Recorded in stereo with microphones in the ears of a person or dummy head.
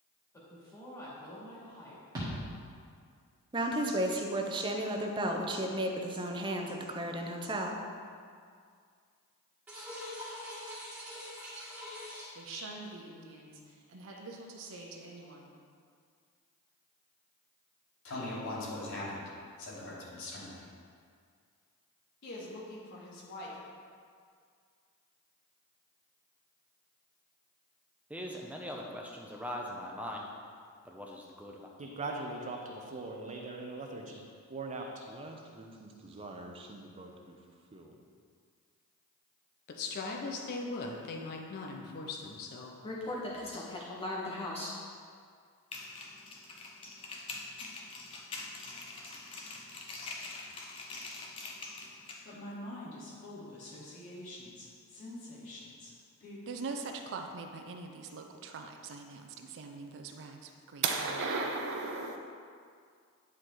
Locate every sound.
0.3 s a woman speaking: 15° left (ahead or behind), 2.5 m
2.1 s a thud: 15° right (ahead or behind), 1.6 m
3.5 s a woman speaking: 25° right (ahead or behind), 0.8 m
9.7 s dripping: 5° right (ahead or behind), 1.8 m
12.3 s a woman speaking: 70° right (ahead or behind), 1.2 m
18.1 s a man speaking: 75° left (ahead or behind), 3 m
22.2 s a woman speaking: 55° left (ahead or behind), 2 m
28.1 s a man speaking: 5° right (ahead or behind), 0.9 m
31.8 s a man speaking: 35° right (ahead or behind), 0.8 m
35.1 s a man speaking: 30° right (ahead or behind), 0.9 m
39.7 s a woman speaking: 50° left (ahead or behind), 0.9 m
42.8 s a woman speaking: 30° left (ahead or behind), 1.5 m
45.7 s typing on a keyboard: 30° left (ahead or behind), 1.1 m
52.2 s a woman speaking: 35° left (ahead or behind), 3 m
56.5 s a woman speaking: 65° right (ahead or behind), 0.7 m
60.8 s a gunshot: 65° right (ahead or behind), 0.7 m